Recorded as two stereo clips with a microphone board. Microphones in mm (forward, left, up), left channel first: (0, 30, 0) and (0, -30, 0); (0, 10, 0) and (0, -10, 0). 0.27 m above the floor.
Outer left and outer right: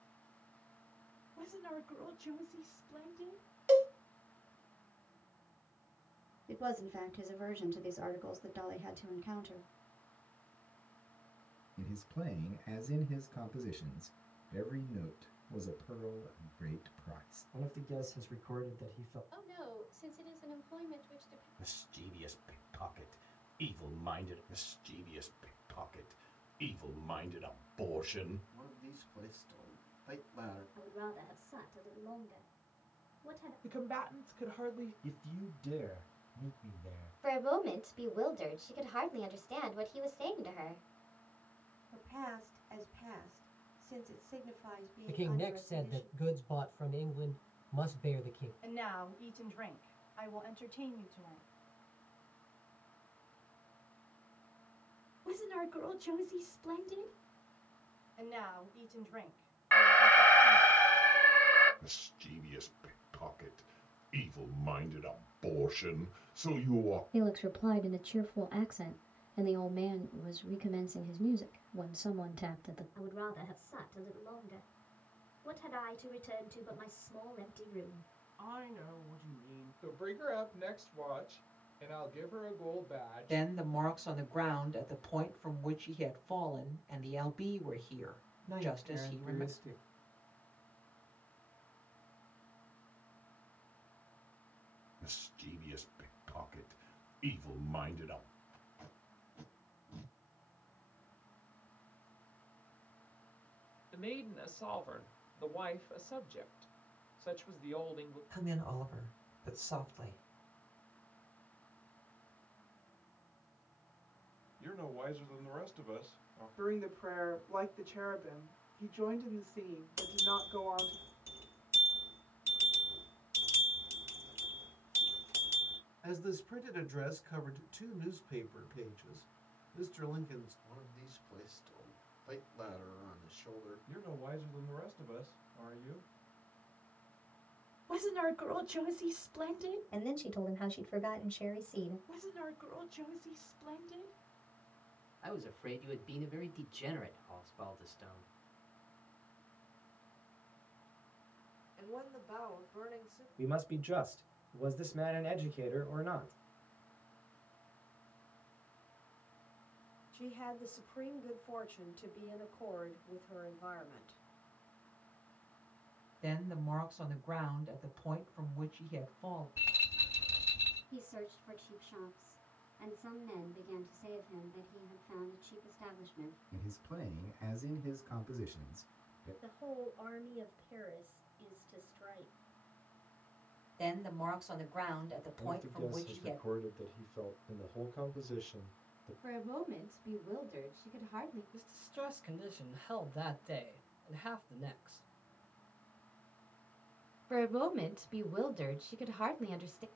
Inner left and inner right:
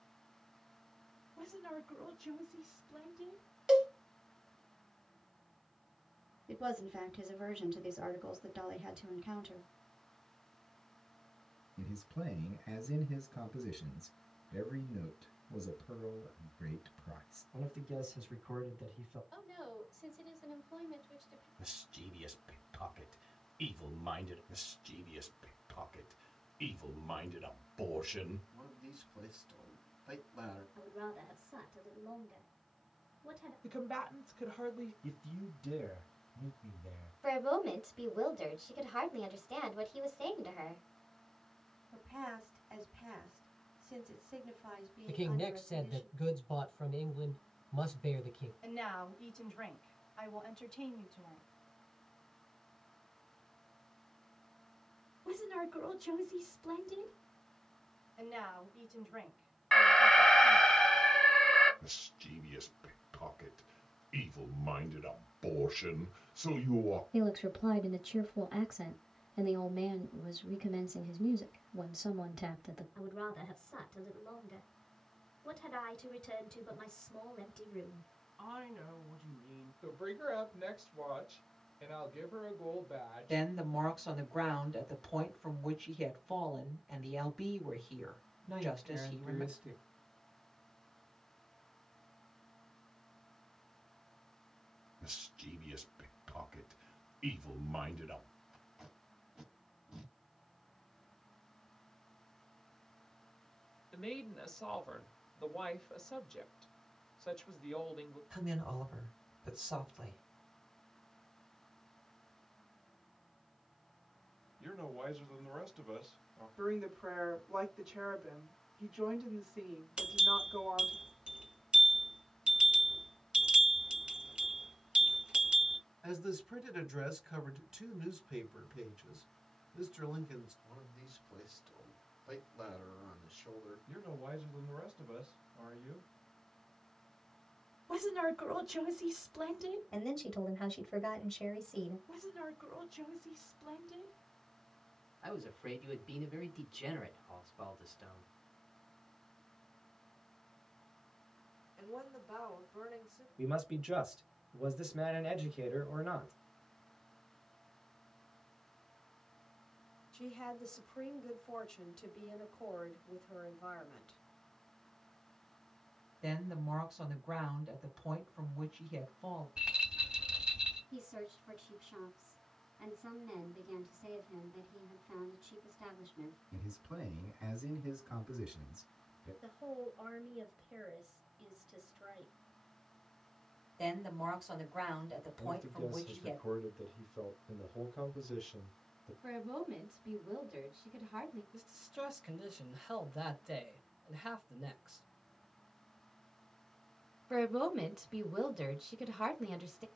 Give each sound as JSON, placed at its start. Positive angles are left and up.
{"t": 1.4, "sound": "a woman speaking", "side_deg": 20, "distance_m": 1.4}
{"t": 3.7, "sound": "a cowbell", "side_deg": -35, "distance_m": 1.1}
{"t": 6.5, "sound": "a woman speaking", "side_deg": -40, "distance_m": 1.7}
{"t": 11.8, "sound": "a man speaking", "side_deg": 10, "distance_m": 2.0}
{"t": 17.5, "sound": "a man speaking", "side_deg": -45, "distance_m": 2.0}
{"t": 19.3, "sound": "a woman speaking", "side_deg": -15, "distance_m": 1.4}
{"t": 21.6, "sound": "a man speaking", "side_deg": -40, "distance_m": 1.8}
{"t": 24.5, "sound": "a man speaking", "side_deg": -15, "distance_m": 1.5}
{"t": 28.5, "sound": "a man speaking", "side_deg": -40, "distance_m": 1.9}
{"t": 30.8, "sound": "a woman speaking", "side_deg": -35, "distance_m": 1.8}
{"t": 33.6, "sound": "a woman speaking", "side_deg": -25, "distance_m": 1.1}
{"t": 35.0, "sound": "a man speaking", "side_deg": -5, "distance_m": 1.8}
{"t": 37.2, "sound": "a woman speaking", "side_deg": -5, "distance_m": 1.6}
{"t": 41.9, "sound": "a woman speaking", "side_deg": -45, "distance_m": 2.0}
{"t": 45.1, "sound": "a man speaking", "side_deg": 30, "distance_m": 1.2}
{"t": 48.6, "sound": "a woman speaking", "side_deg": 25, "distance_m": 1.2}
{"t": 55.2, "sound": "a woman speaking", "side_deg": 0, "distance_m": 1.5}
{"t": 58.2, "sound": "a woman speaking", "side_deg": -5, "distance_m": 1.4}
{"t": 59.7, "sound": "an alarm", "side_deg": 25, "distance_m": 1.2}
{"t": 61.8, "sound": "a man speaking", "side_deg": -10, "distance_m": 1.1}
{"t": 67.1, "sound": "a woman speaking", "side_deg": -20, "distance_m": 1.3}
{"t": 73.0, "sound": "a woman speaking", "side_deg": 30, "distance_m": 1.4}
{"t": 78.4, "sound": "a woman speaking", "side_deg": -35, "distance_m": 2.0}
{"t": 79.8, "sound": "a woman speaking", "side_deg": -10, "distance_m": 1.6}
{"t": 83.3, "sound": "a woman speaking", "side_deg": -5, "distance_m": 1.5}
{"t": 88.4, "sound": "a man speaking", "side_deg": -55, "distance_m": 1.6}
{"t": 95.0, "sound": "a man speaking", "side_deg": -40, "distance_m": 1.5}
{"t": 98.5, "sound": "tape being pulled", "side_deg": -25, "distance_m": 1.7}
{"t": 103.9, "sound": "a woman speaking", "side_deg": 25, "distance_m": 1.0}
{"t": 108.3, "sound": "a woman speaking", "side_deg": -40, "distance_m": 2.0}
{"t": 114.6, "sound": "a man speaking", "side_deg": -20, "distance_m": 1.1}
{"t": 116.6, "sound": "a woman speaking", "side_deg": -30, "distance_m": 1.9}
{"t": 120.0, "sound": "a bell", "side_deg": -50, "distance_m": 1.4}
{"t": 126.0, "sound": "a man speaking", "side_deg": -30, "distance_m": 1.9}
{"t": 130.6, "sound": "a man speaking", "side_deg": -10, "distance_m": 1.2}
{"t": 133.9, "sound": "a man speaking", "side_deg": -30, "distance_m": 1.0}
{"t": 137.9, "sound": "a woman speaking", "side_deg": -20, "distance_m": 1.2}
{"t": 139.9, "sound": "a woman speaking", "side_deg": 20, "distance_m": 1.1}
{"t": 142.1, "sound": "a woman speaking", "side_deg": 10, "distance_m": 0.9}
{"t": 145.2, "sound": "a man speaking", "side_deg": -5, "distance_m": 1.1}
{"t": 151.8, "sound": "a woman speaking", "side_deg": -10, "distance_m": 1.4}
{"t": 153.4, "sound": "a man speaking", "side_deg": -30, "distance_m": 1.2}
{"t": 160.1, "sound": "a woman speaking", "side_deg": 25, "distance_m": 1.0}
{"t": 166.2, "sound": "a woman speaking", "side_deg": -20, "distance_m": 1.2}
{"t": 169.6, "sound": "a rattle", "side_deg": -45, "distance_m": 2.0}
{"t": 170.9, "sound": "a woman speaking", "side_deg": -25, "distance_m": 2.0}
{"t": 176.5, "sound": "a man speaking", "side_deg": -45, "distance_m": 2.0}
{"t": 179.4, "sound": "a woman speaking", "side_deg": -30, "distance_m": 1.4}
{"t": 183.8, "sound": "a woman speaking", "side_deg": -10, "distance_m": 1.5}
{"t": 185.4, "sound": "a man speaking", "side_deg": 5, "distance_m": 1.2}
{"t": 189.2, "sound": "a woman speaking", "side_deg": -40, "distance_m": 1.6}
{"t": 191.5, "sound": "a man speaking", "side_deg": -25, "distance_m": 0.9}
{"t": 197.3, "sound": "a woman speaking", "side_deg": -20, "distance_m": 1.0}